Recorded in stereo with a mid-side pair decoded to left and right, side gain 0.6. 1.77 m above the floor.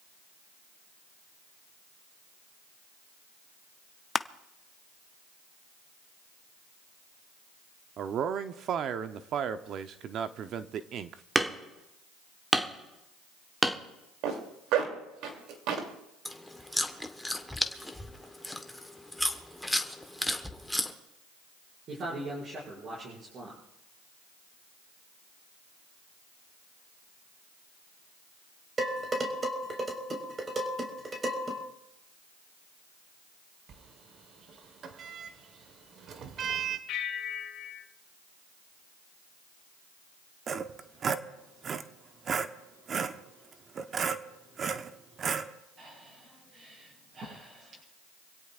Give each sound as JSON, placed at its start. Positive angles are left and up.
{"t": 4.2, "sound": "crushing", "azimuth_deg": 10, "distance_m": 0.6}
{"t": 8.0, "sound": "a man speaking", "azimuth_deg": -50, "distance_m": 0.8}
{"t": 11.3, "sound": "hammering", "azimuth_deg": -10, "distance_m": 1.3}
{"t": 14.2, "sound": "a zipper", "azimuth_deg": -70, "distance_m": 3.0}
{"t": 16.2, "sound": "chewing", "azimuth_deg": 0, "distance_m": 1.4}
{"t": 21.9, "sound": "a man speaking", "azimuth_deg": -40, "distance_m": 6.5}
{"t": 28.8, "sound": "dishes clattering", "azimuth_deg": -25, "distance_m": 4.0}
{"t": 33.7, "sound": "a sliding door", "azimuth_deg": -45, "distance_m": 1.4}
{"t": 36.9, "sound": "a bell", "azimuth_deg": 60, "distance_m": 2.5}
{"t": 40.5, "sound": "sawing", "azimuth_deg": -40, "distance_m": 1.0}
{"t": 45.8, "sound": "breathing", "azimuth_deg": -40, "distance_m": 9.5}